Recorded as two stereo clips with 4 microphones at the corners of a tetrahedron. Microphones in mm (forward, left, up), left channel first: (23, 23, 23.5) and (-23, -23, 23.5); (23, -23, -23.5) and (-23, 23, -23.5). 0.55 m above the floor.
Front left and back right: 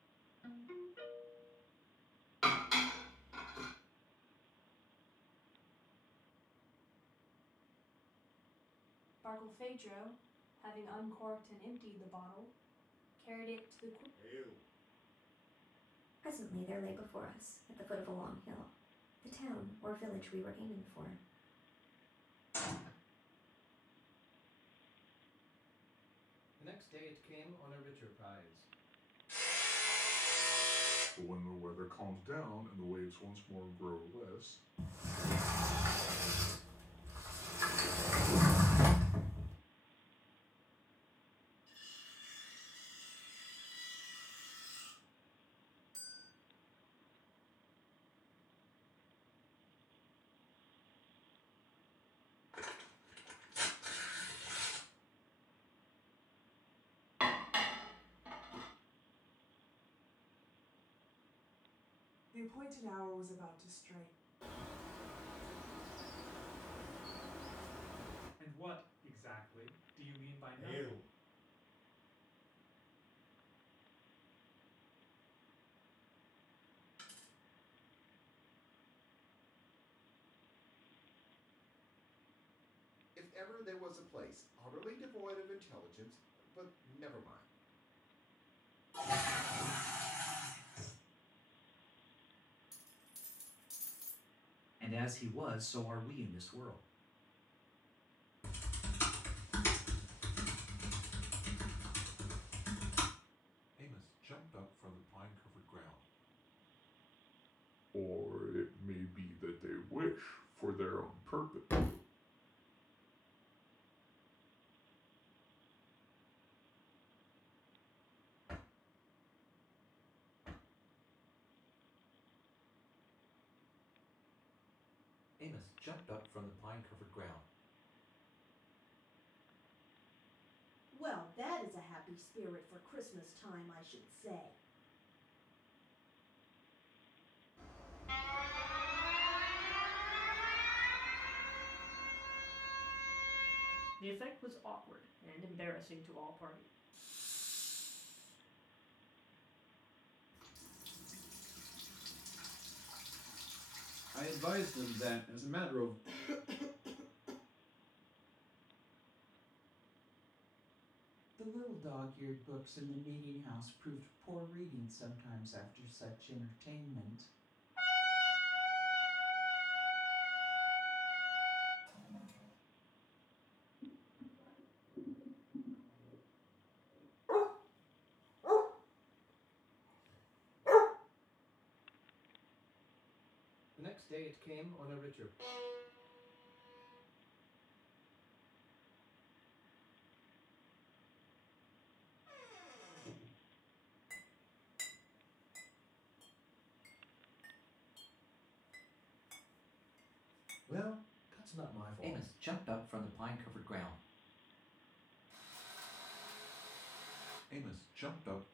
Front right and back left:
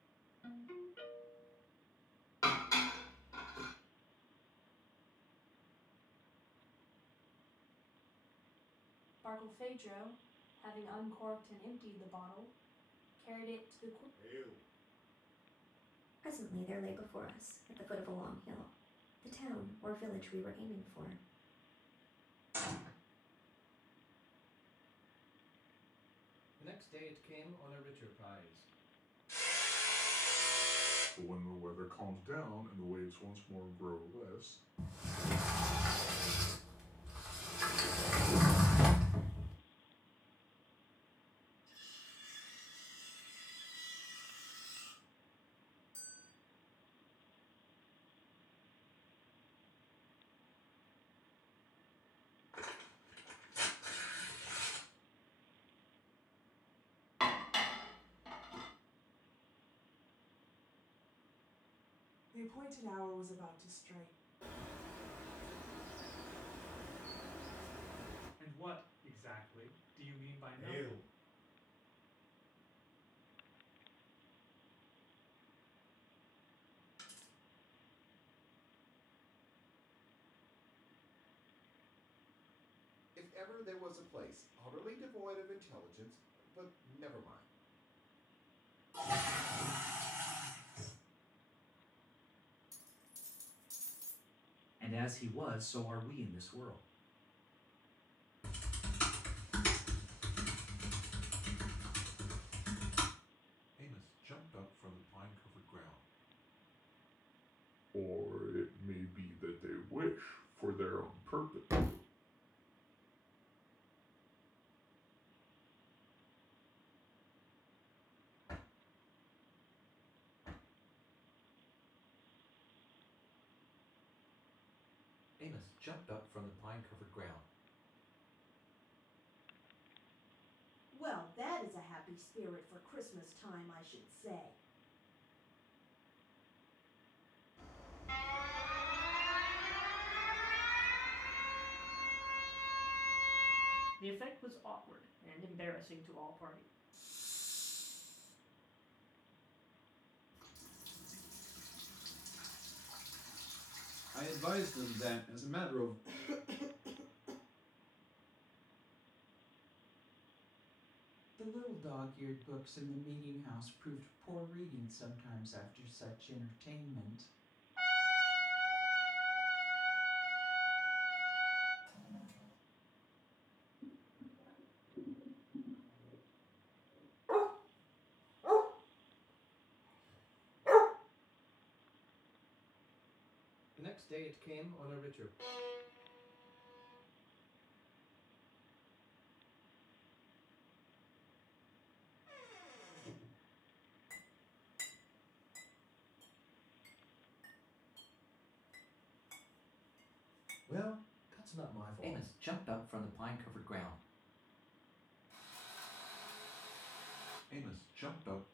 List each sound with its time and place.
0.4 s a ringtone: 5° left, 1.7 m
2.4 s dishes clattering: 45° right, 1.1 m
9.2 s a woman speaking: 5° right, 1.4 m
14.2 s a man speaking: 100° left, 0.8 m
16.2 s a woman speaking: 10° left, 1.1 m
22.5 s a gunshot: 90° left, 0.6 m
26.6 s a man speaking: 10° right, 1.9 m
29.3 s hammering: 10° right, 0.9 m
31.2 s a man speaking: straight ahead, 1.0 m
34.8 s a sliding door: 150° right, 0.8 m
41.7 s cutlery clinking: 20° right, 1.2 m
45.9 s a bell: 130° left, 1.2 m
52.5 s tearing paper: 40° right, 1.5 m
57.2 s dishes clattering: 135° right, 0.6 m
62.3 s a woman speaking: 55° right, 1.3 m
64.4 s a bird: 40° right, 1.3 m
68.4 s a man speaking: 5° left, 1.5 m
70.6 s a man speaking: 30° right, 1.9 m
77.0 s a dropped coin: 20° right, 1.2 m
83.2 s a man speaking: 120° left, 1.0 m
88.9 s a toilet flushing: 100° left, 1.0 m
92.7 s a dropped coin: 140° left, 0.8 m
94.8 s a man speaking: 45° right, 1.2 m
98.4 s typing on a keyboard: 15° left, 1.7 m
103.8 s a man speaking: 40° right, 2.0 m
107.9 s a man speaking: 130° left, 0.8 m
111.7 s a thud: 95° left, 0.5 m
118.5 s a drawer: 45° right, 1.3 m
125.4 s a man speaking: 15° left, 1.7 m
130.9 s a woman speaking: 15° right, 1.6 m
137.6 s an alarm: 20° right, 1.2 m
144.0 s a man speaking: 65° right, 0.9 m
146.9 s a hiss: 25° right, 0.5 m
150.3 s a running tap: 40° right, 1.0 m
154.1 s a man speaking: 140° right, 0.8 m
156.1 s a cough: 150° left, 0.9 m
161.4 s a woman speaking: 125° right, 1.1 m
167.8 s a trumpet: 45° left, 1.4 m
171.8 s a toilet flushing: 45° right, 2.0 m
173.8 s boiling: 40° right, 1.8 m
177.3 s a dog barking: 60° left, 0.5 m
183.8 s a man speaking: 160° right, 1.1 m
185.4 s a violin: 90° right, 0.7 m
192.3 s a squeak: 5° right, 1.2 m
194.1 s a clink: 45° right, 1.1 m
200.7 s a man speaking: 55° right, 1.4 m
202.0 s a man speaking: 80° right, 0.8 m
205.3 s sawing: 90° right, 0.9 m
207.5 s a man speaking: 50° right, 0.8 m